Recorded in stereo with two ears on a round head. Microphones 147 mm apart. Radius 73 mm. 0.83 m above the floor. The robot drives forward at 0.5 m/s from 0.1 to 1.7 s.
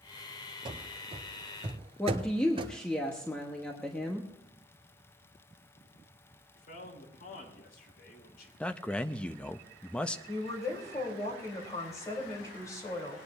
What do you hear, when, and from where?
0.7 s running footsteps: 30° right (ahead or behind), 1.3 m
2.0 s a woman speaking: 5° left (ahead or behind), 1.1 m
6.5 s a man speaking: 60° left (ahead or behind), 3.5 m
8.6 s a man speaking: 5° left (ahead or behind), 0.5 m
10.3 s a woman speaking: 20° left (ahead or behind), 4 m